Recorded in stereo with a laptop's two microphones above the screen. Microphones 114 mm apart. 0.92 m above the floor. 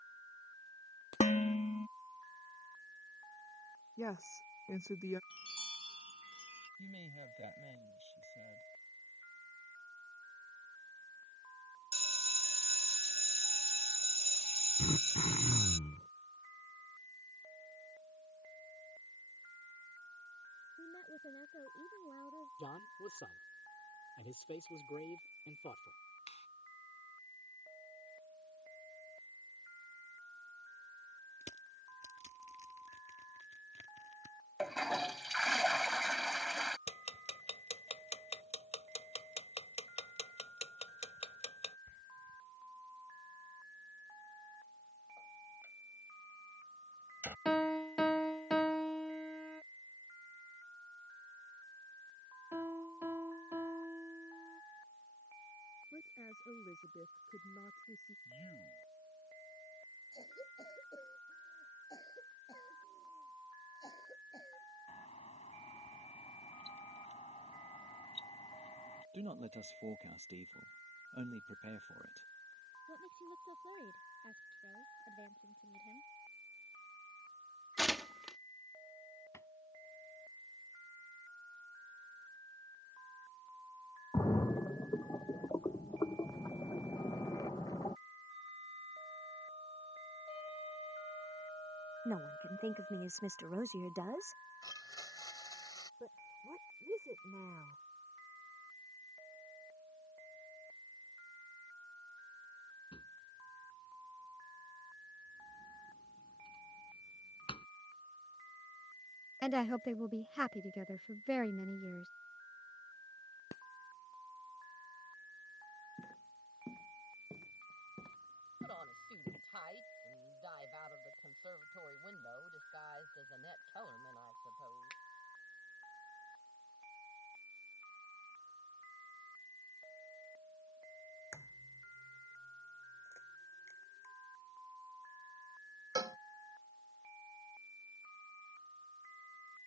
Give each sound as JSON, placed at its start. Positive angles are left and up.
{"t": 1.2, "sound": "dishes clattering", "side_deg": 80}
{"t": 4.0, "sound": "a woman speaking", "side_deg": 25}
{"t": 5.3, "sound": "a chime", "side_deg": 55}
{"t": 6.8, "sound": "a woman speaking", "side_deg": -80}
{"t": 11.9, "sound": "a bell", "side_deg": -60}
{"t": 14.8, "sound": "throat clearing", "side_deg": 70}
{"t": 20.8, "sound": "a woman speaking", "side_deg": 40}
{"t": 22.6, "sound": "a man speaking", "side_deg": 60}
{"t": 26.3, "sound": "a clap", "side_deg": 65}
{"t": 31.4, "sound": "crushing", "side_deg": 85}
{"t": 34.6, "sound": "a toilet flushing", "side_deg": -5}
{"t": 36.9, "sound": "ticking", "side_deg": 70}
{"t": 41.9, "sound": "a door slam", "side_deg": -15}
{"t": 47.5, "sound": "a piano", "side_deg": 5}
{"t": 52.5, "sound": "a piano", "side_deg": -20}
{"t": 55.9, "sound": "a woman speaking", "side_deg": 30}
{"t": 58.2, "sound": "a man speaking", "side_deg": 60}
{"t": 60.1, "sound": "a cough", "side_deg": 30}
{"t": 64.9, "sound": "a doorbell", "side_deg": 65}
{"t": 69.1, "sound": "a man speaking", "side_deg": -70}
{"t": 72.9, "sound": "a woman speaking", "side_deg": -50}
{"t": 77.8, "sound": "tearing paper", "side_deg": 0}
{"t": 79.3, "sound": "a cupboard door", "side_deg": 25}
{"t": 84.1, "sound": "a splash", "side_deg": 35}
{"t": 88.3, "sound": "a flute", "side_deg": -60}
{"t": 90.3, "sound": "a trumpet", "side_deg": 60}
{"t": 92.0, "sound": "a woman speaking", "side_deg": -20}
{"t": 94.6, "sound": "a blender", "side_deg": 35}
{"t": 96.0, "sound": "a woman speaking", "side_deg": -25}
{"t": 102.9, "sound": "a drawer", "side_deg": 50}
{"t": 109.4, "sound": "a woman speaking", "side_deg": 0}
{"t": 116.0, "sound": "footsteps", "side_deg": 0}
{"t": 118.6, "sound": "a woman speaking", "side_deg": -45}
{"t": 124.9, "sound": "a finger snap", "side_deg": -10}
{"t": 131.3, "sound": "a crack", "side_deg": 20}
{"t": 135.9, "sound": "a cowbell", "side_deg": -35}